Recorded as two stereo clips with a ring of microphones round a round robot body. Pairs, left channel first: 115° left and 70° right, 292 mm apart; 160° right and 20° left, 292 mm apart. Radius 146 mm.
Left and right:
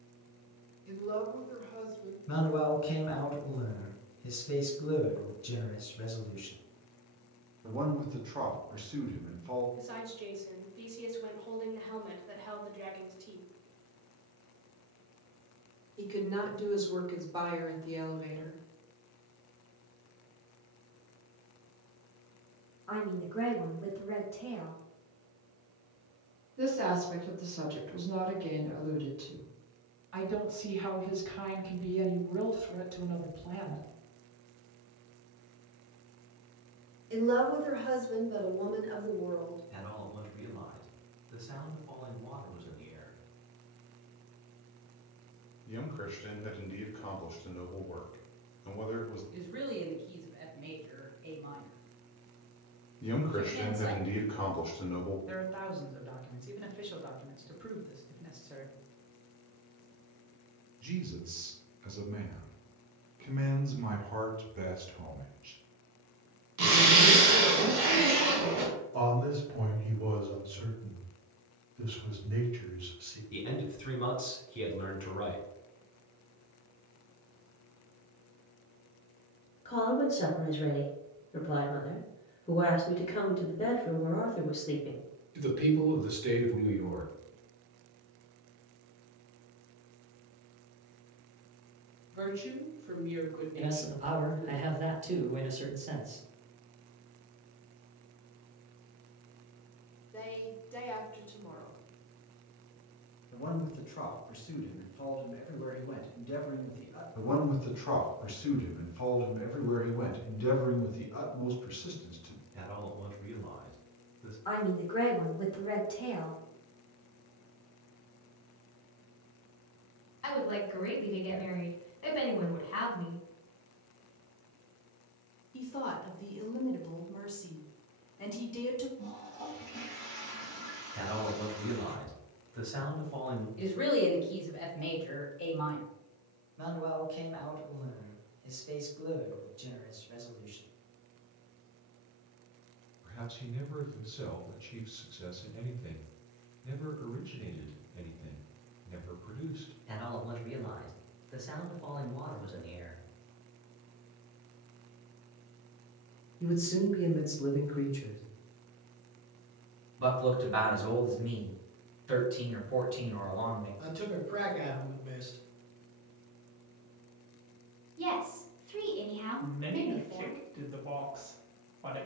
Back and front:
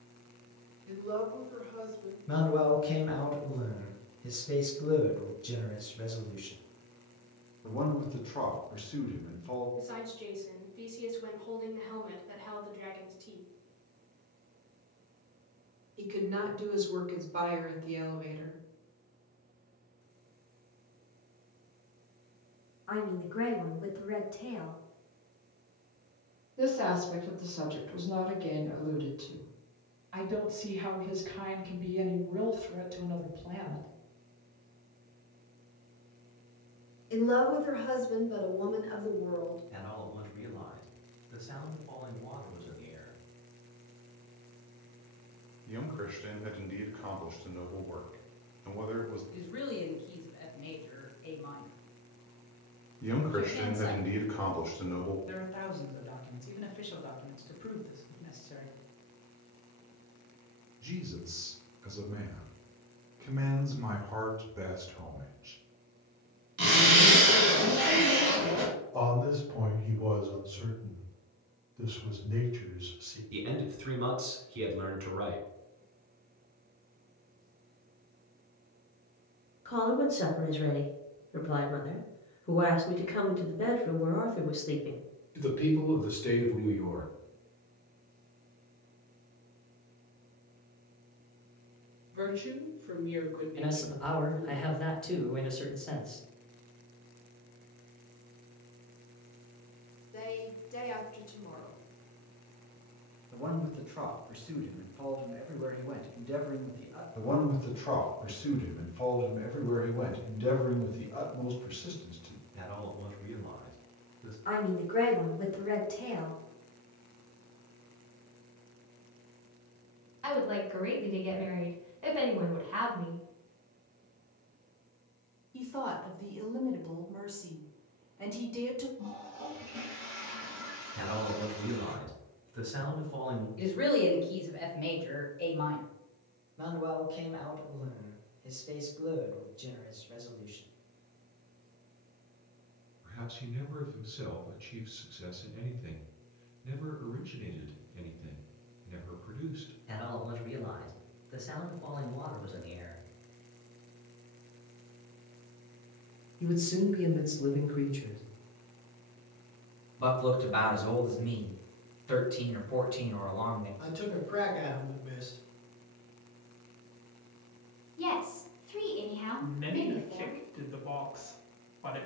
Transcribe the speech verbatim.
In love with her husband, Manuel came out alone, his face glowed with generous resolution. The one with the trough pursued him and followed. Besides Jason, Theseus went holding the helmet that held the dragon's teeth. He could not do his work as buyer at the elevator. I mean the gray one with the red tail. This aspect of the subject was not again alluded to. I don't see how his kind can be any real threat to another planet. In love with her husband, but a woman of the world. And all at once realized the sound of falling water was in the air. The young Christian had indeed accomplished a noble work, and whether it was... It was really in the keys of F major, A minor. The young Christian had indeed accomplished a noble... There are thousands of documents, even official documents, to prove this if necessary. Jesus, as a man, commands my heart vast homage. On this point he was uncertain. This was nature's secret. At the end of three months, he had learned to write. "Call him when supper is ready," replied Mother, who asked me to come to the bedroom where Arthur was sleeping. To the people of the state of New York. Virtue for mere good nature. In essence, the power, I have that too, in a certain sense. Day, day after tomorrow. The one with the trough pursued him and followed him everywhere he went, endeavoring with the utmost... The one with the trough pursued him and followed him everywhere he went, endeavoring with the utmost persistence to... Had all at once realized this... I mean the gray one with the red tail. I would like greatly to get married, if anyone would have me. He thought of the illimitable mercy, and he dared to... Had all at once realized the sound of falling... It is really in the keys of F major, A minor. Manuel came out alone, his face glowed with generous resolution. Perhaps he never of himself achieved success in anything, never originated anything, never produced. And all at once realized the sound of falling water was in the air. He would soon be amidst living creatures. Buck looked about as old as me, thirteen or fourteen or along there. I took a crack at him and missed. Yes, three anyhow. Many a kick did the box, but it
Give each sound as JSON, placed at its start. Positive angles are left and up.
{"t": 0.9, "sound": "a woman speaking", "azimuth_deg": -10, "distance_m": 1.7}
{"t": 2.3, "sound": "a man speaking", "azimuth_deg": 130, "distance_m": 1.6}
{"t": 7.6, "sound": "a man speaking", "azimuth_deg": -115, "distance_m": 0.8}
{"t": 9.8, "sound": "a woman speaking", "azimuth_deg": -20, "distance_m": 1.7}
{"t": 16.0, "sound": "a woman speaking", "azimuth_deg": -5, "distance_m": 0.9}
{"t": 22.9, "sound": "a woman speaking", "azimuth_deg": -170, "distance_m": 1.3}
{"t": 26.6, "sound": "a woman speaking", "azimuth_deg": -45, "distance_m": 1.3}
{"t": 30.1, "sound": "a woman speaking", "azimuth_deg": -35, "distance_m": 1.8}
{"t": 37.1, "sound": "a woman speaking", "azimuth_deg": -115, "distance_m": 1.4}
{"t": 39.7, "sound": "a man speaking", "azimuth_deg": -40, "distance_m": 2.0}
{"t": 45.7, "sound": "a man speaking", "azimuth_deg": 100, "distance_m": 0.9}
{"t": 49.3, "sound": "a woman speaking", "azimuth_deg": -120, "distance_m": 1.4}
{"t": 53.0, "sound": "a man speaking", "azimuth_deg": 140, "distance_m": 0.8}
{"t": 55.3, "sound": "a man speaking", "azimuth_deg": -150, "distance_m": 0.9}
{"t": 60.8, "sound": "a man speaking", "azimuth_deg": -45, "distance_m": 0.8}
{"t": 66.6, "sound": "a zipper", "azimuth_deg": -35, "distance_m": 1.8}
{"t": 68.9, "sound": "a man speaking", "azimuth_deg": -55, "distance_m": 1.7}
{"t": 73.3, "sound": "a man speaking", "azimuth_deg": 50, "distance_m": 1.0}
{"t": 79.7, "sound": "a woman speaking", "azimuth_deg": 160, "distance_m": 0.8}
{"t": 85.3, "sound": "a man speaking", "azimuth_deg": -80, "distance_m": 1.0}
{"t": 92.1, "sound": "a woman speaking", "azimuth_deg": -20, "distance_m": 1.9}
{"t": 93.6, "sound": "a man speaking", "azimuth_deg": -75, "distance_m": 0.8}
{"t": 100.1, "sound": "a woman speaking", "azimuth_deg": -170, "distance_m": 0.9}
{"t": 103.3, "sound": "a man speaking", "azimuth_deg": 105, "distance_m": 0.9}
{"t": 107.2, "sound": "a man speaking", "azimuth_deg": 135, "distance_m": 1.3}
{"t": 112.5, "sound": "a man speaking", "azimuth_deg": 10, "distance_m": 1.5}
{"t": 114.5, "sound": "a woman speaking", "azimuth_deg": 170, "distance_m": 1.4}
{"t": 120.2, "sound": "a woman speaking", "azimuth_deg": 105, "distance_m": 1.1}
{"t": 125.5, "sound": "a woman speaking", "azimuth_deg": 130, "distance_m": 1.0}
{"t": 129.0, "sound": "a toilet flushing", "azimuth_deg": -55, "distance_m": 1.7}
{"t": 130.9, "sound": "a man speaking", "azimuth_deg": -25, "distance_m": 2.0}
{"t": 133.6, "sound": "a woman speaking", "azimuth_deg": 165, "distance_m": 1.7}
{"t": 136.6, "sound": "a man speaking", "azimuth_deg": -50, "distance_m": 1.4}
{"t": 143.0, "sound": "a man speaking", "azimuth_deg": 0, "distance_m": 1.3}
{"t": 149.9, "sound": "a man speaking", "azimuth_deg": -155, "distance_m": 1.7}
{"t": 156.4, "sound": "a man speaking", "azimuth_deg": -175, "distance_m": 0.8}
{"t": 160.0, "sound": "a man speaking", "azimuth_deg": -95, "distance_m": 2.0}
{"t": 163.8, "sound": "a man speaking", "azimuth_deg": -120, "distance_m": 1.5}
{"t": 168.0, "sound": "a woman speaking", "azimuth_deg": -110, "distance_m": 1.1}
{"t": 169.4, "sound": "a woman speaking", "azimuth_deg": -140, "distance_m": 1.7}